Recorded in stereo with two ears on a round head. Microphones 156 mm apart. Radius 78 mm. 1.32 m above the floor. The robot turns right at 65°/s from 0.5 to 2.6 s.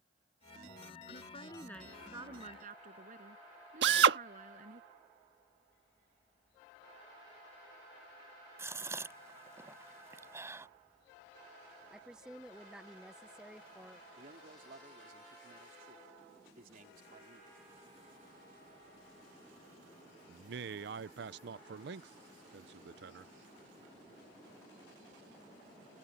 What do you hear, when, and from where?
1.1 s a woman speaking: 130° left; by 4.8 s 130° right
3.8 s a drill: 75° right (ahead or behind)
8.6 s a gasp: 15° right (ahead or behind)
11.9 s a woman speaking: 5° right (ahead or behind)
14.2 s a man speaking: 50° right (ahead or behind)
20.3 s a man speaking: 65° right (ahead or behind)